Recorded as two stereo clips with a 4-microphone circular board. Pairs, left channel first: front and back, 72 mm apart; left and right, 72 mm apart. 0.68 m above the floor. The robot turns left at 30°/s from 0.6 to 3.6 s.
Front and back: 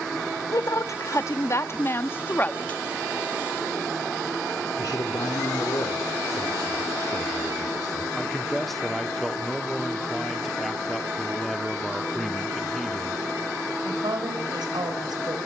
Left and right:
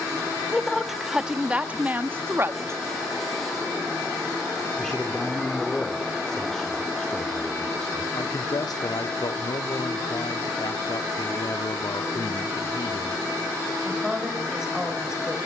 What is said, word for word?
without cutting that man's throat. You should have gone in the wood. I confess that I felt no more inclined to act up to the letter of our agreement than he did. My father was always so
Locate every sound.
0.5 s a woman speaking: 5° left, 0.8 m; by 2.8 s 60° right, 0.8 m
4.8 s a man speaking: 10° left, 2 m
8.2 s a man speaking: 90° left, 1.0 m
13.8 s a woman speaking: 170° right, 3.5 m